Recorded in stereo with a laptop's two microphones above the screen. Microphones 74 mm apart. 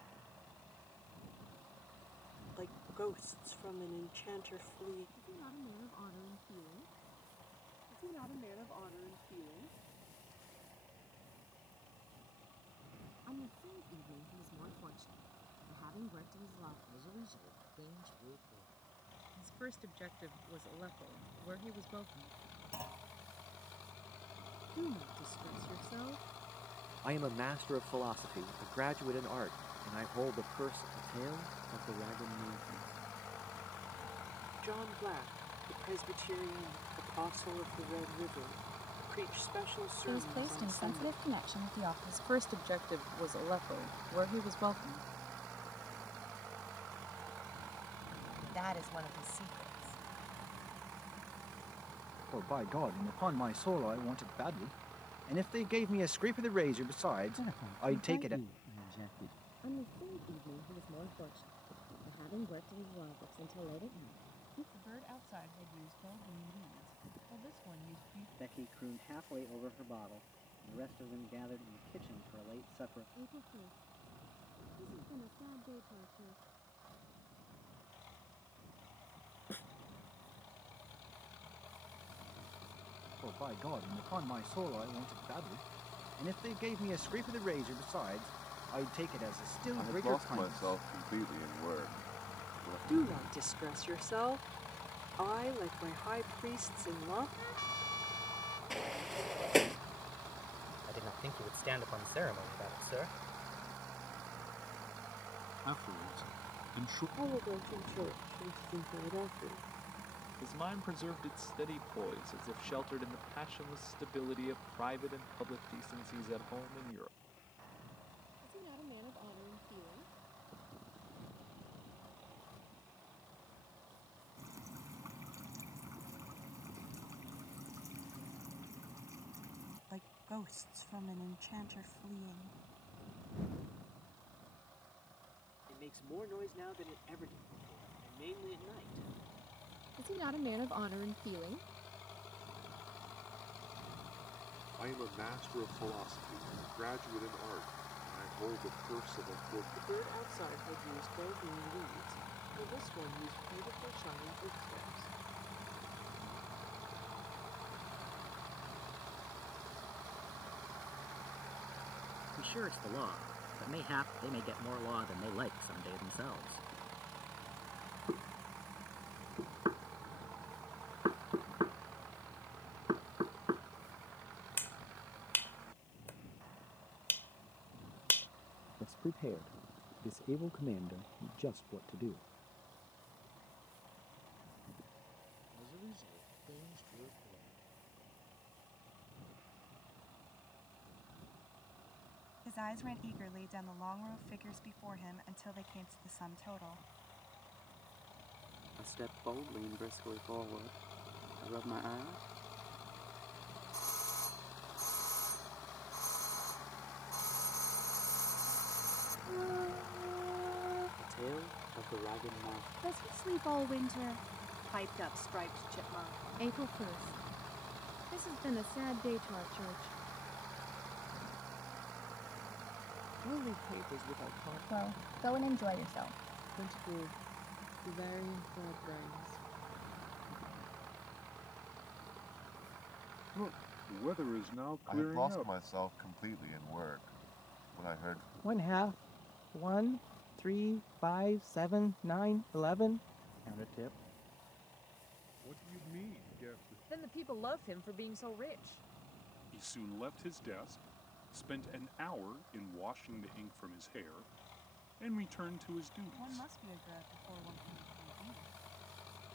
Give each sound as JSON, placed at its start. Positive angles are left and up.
{"t": 2.6, "sound": "a woman speaking", "side_deg": 30}
{"t": 5.2, "sound": "a woman speaking", "side_deg": 70}
{"t": 7.9, "sound": "a woman speaking", "side_deg": 45}
{"t": 13.3, "sound": "a woman speaking", "side_deg": -60}
{"t": 16.9, "sound": "a man speaking", "side_deg": -85}
{"t": 19.4, "sound": "a woman speaking", "side_deg": -10}
{"t": 22.7, "sound": "a clunk", "side_deg": -35}
{"t": 24.7, "sound": "a woman speaking", "side_deg": 85}
{"t": 27.0, "sound": "a man speaking", "side_deg": -25}
{"t": 30.9, "sound": "a man speaking", "side_deg": -20}
{"t": 34.6, "sound": "a woman speaking", "side_deg": -30}
{"t": 40.1, "sound": "a woman speaking", "side_deg": -85}
{"t": 42.0, "sound": "a woman speaking", "side_deg": -60}
{"t": 48.5, "sound": "a woman speaking", "side_deg": 5}
{"t": 52.3, "sound": "a man speaking", "side_deg": -15}
{"t": 57.4, "sound": "a man speaking", "side_deg": 75}
{"t": 59.6, "sound": "a woman speaking", "side_deg": 90}
{"t": 64.7, "sound": "a woman speaking", "side_deg": -5}
{"t": 68.4, "sound": "a man speaking", "side_deg": -5}
{"t": 73.2, "sound": "a woman speaking", "side_deg": -85}
{"t": 79.5, "sound": "a snare drum", "side_deg": 25}
{"t": 83.2, "sound": "a man speaking", "side_deg": -15}
{"t": 89.8, "sound": "a man speaking", "side_deg": 60}
{"t": 92.9, "sound": "a woman speaking", "side_deg": -10}
{"t": 97.4, "sound": "a trumpet", "side_deg": 60}
{"t": 98.7, "sound": "a sliding door", "side_deg": -5}
{"t": 100.9, "sound": "a man speaking", "side_deg": -25}
{"t": 105.7, "sound": "a man speaking", "side_deg": -70}
{"t": 107.2, "sound": "a woman speaking", "side_deg": -45}
{"t": 110.4, "sound": "a man speaking", "side_deg": 10}
{"t": 118.4, "sound": "a woman speaking", "side_deg": -85}
{"t": 124.4, "sound": "dripping", "side_deg": -45}
{"t": 129.9, "sound": "a woman speaking", "side_deg": -45}
{"t": 135.7, "sound": "a man speaking", "side_deg": 20}
{"t": 140.0, "sound": "a woman speaking", "side_deg": -65}
{"t": 144.8, "sound": "a man speaking", "side_deg": -10}
{"t": 149.8, "sound": "a woman speaking", "side_deg": 75}
{"t": 162.4, "sound": "a man speaking", "side_deg": -20}
{"t": 168.1, "sound": "knocking", "side_deg": -70}
{"t": 174.6, "sound": "a finger snap", "side_deg": 30}
{"t": 178.8, "sound": "a man speaking", "side_deg": 35}
{"t": 185.5, "sound": "a man speaking", "side_deg": -75}
{"t": 192.4, "sound": "a woman speaking", "side_deg": 10}
{"t": 198.8, "sound": "a man speaking", "side_deg": -30}
{"t": 203.7, "sound": "a doorbell", "side_deg": 50}
{"t": 209.3, "sound": "a flute", "side_deg": -45}
{"t": 211.0, "sound": "a man speaking", "side_deg": 40}
{"t": 212.8, "sound": "a woman speaking", "side_deg": 15}
{"t": 216.4, "sound": "a woman speaking", "side_deg": -20}
{"t": 223.2, "sound": "a woman speaking", "side_deg": -50}
{"t": 224.7, "sound": "a woman speaking", "side_deg": 60}
{"t": 226.6, "sound": "a woman speaking", "side_deg": 60}
{"t": 233.3, "sound": "a man speaking", "side_deg": -20}
{"t": 234.9, "sound": "a man speaking", "side_deg": 55}
{"t": 238.4, "sound": "a man speaking", "side_deg": 45}
{"t": 245.4, "sound": "a man speaking", "side_deg": 15}
{"t": 246.9, "sound": "a woman speaking", "side_deg": 35}
{"t": 249.5, "sound": "a man speaking", "side_deg": 0}
{"t": 256.2, "sound": "a woman speaking", "side_deg": -45}